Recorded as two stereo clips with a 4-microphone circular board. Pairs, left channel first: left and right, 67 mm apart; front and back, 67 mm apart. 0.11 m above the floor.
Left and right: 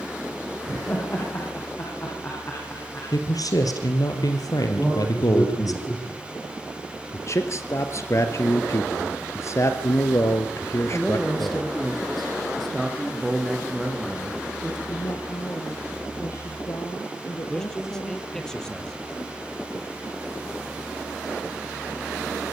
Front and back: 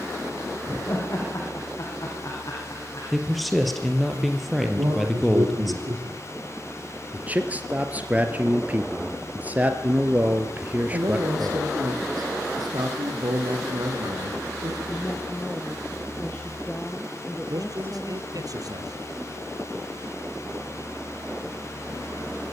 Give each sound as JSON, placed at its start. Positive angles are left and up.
{"t": 0.6, "sound": "laughter", "azimuth_deg": 35, "distance_m": 5.5}
{"t": 3.1, "sound": "a man speaking", "azimuth_deg": 90, "distance_m": 2.5}
{"t": 4.7, "sound": "a man speaking", "azimuth_deg": 160, "distance_m": 7.5}
{"t": 7.1, "sound": "a man speaking", "azimuth_deg": 120, "distance_m": 2.5}
{"t": 10.9, "sound": "a man speaking", "azimuth_deg": 180, "distance_m": 5.0}
{"t": 14.9, "sound": "a woman speaking", "azimuth_deg": 60, "distance_m": 2.0}
{"t": 17.5, "sound": "a man speaking", "azimuth_deg": 170, "distance_m": 2.5}